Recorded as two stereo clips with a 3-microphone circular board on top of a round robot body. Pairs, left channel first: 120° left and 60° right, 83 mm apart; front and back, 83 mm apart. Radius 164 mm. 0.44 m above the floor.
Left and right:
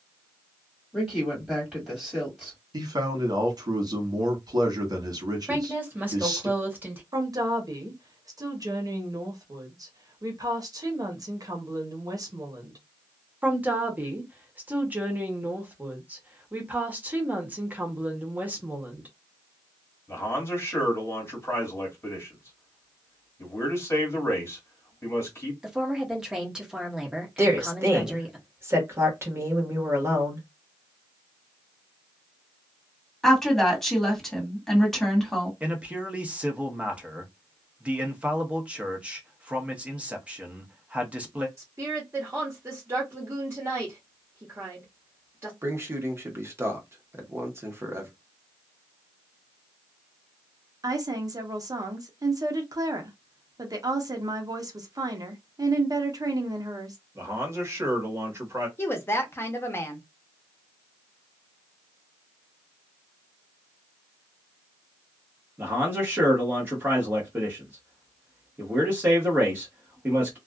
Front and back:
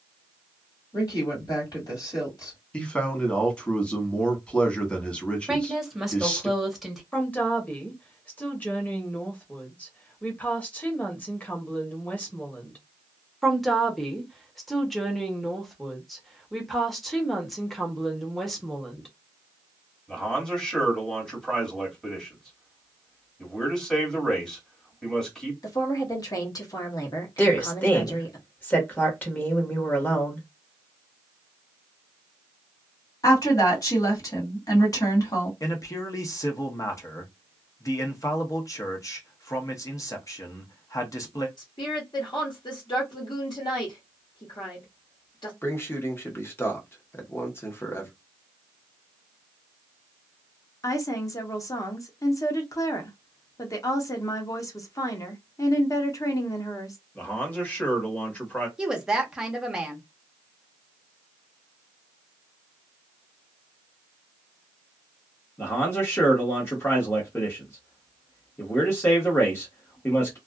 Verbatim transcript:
Ricky went back to the silts. He found in altruism more pleasure than his riches. Frankness must His go st- clothed in. From Derby, still journeying northwards, we passed two months in Cumberland and Westmoreland. From Derby, still journeying northwards, we passed two months in Cumberland and Westmoreland. The Hans are sure to launch reprisal expeditions. If we're to save the race, we must keep... The former had been trained to farm labor. And Dearest common thing, drudgery. Said Clark to me when we were alone. After that she left him and returned home. In a purely civil matter, the infallible Church, from its inception, had displayed... Spirit that haunts this dark lagoon tonight, he cried. Doth... Spring shooting should be stopped at once and forever. I sang several songs, and so did Clara, but they all said my voice was finer and in better training than hers. The Hans are sure to launch a prize. He was that kind of a man. The Hans are sure to launch reprisal expeditions. If we're to save the race, we must...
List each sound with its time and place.
0.9 s a woman speaking: 15° left, 1.9 m
2.7 s a man speaking: 75° right, 1.2 m
5.5 s a woman speaking: 95° right, 1.2 m
7.1 s a woman speaking: 65° right, 1.1 m
13.4 s a woman speaking: 90° right, 1.0 m
20.1 s a man speaking: 80° left, 1.7 m
25.6 s a woman speaking: 20° left, 1.2 m
27.4 s a woman speaking: 45° right, 1.4 m
33.2 s a woman speaking: 30° left, 1.6 m
35.6 s a man speaking: 5° left, 1.1 m
41.6 s a woman speaking: 5° right, 1.3 m
45.6 s a man speaking: 35° right, 1.1 m
50.8 s a woman speaking: 35° right, 1.0 m
57.1 s a man speaking: 55° right, 1.3 m
58.8 s a woman speaking: 105° left, 1.0 m
65.6 s a man speaking: 20° right, 1.4 m